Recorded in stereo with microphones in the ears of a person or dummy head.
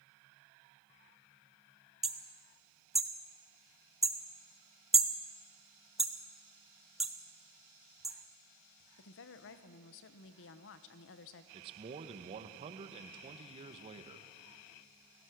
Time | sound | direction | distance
2.0 | hammering | 5° right (ahead or behind) | 0.6 m
9.0 | a woman speaking | 65° left (ahead or behind) | 1.2 m
11.5 | a man speaking | 35° right (ahead or behind) | 1.4 m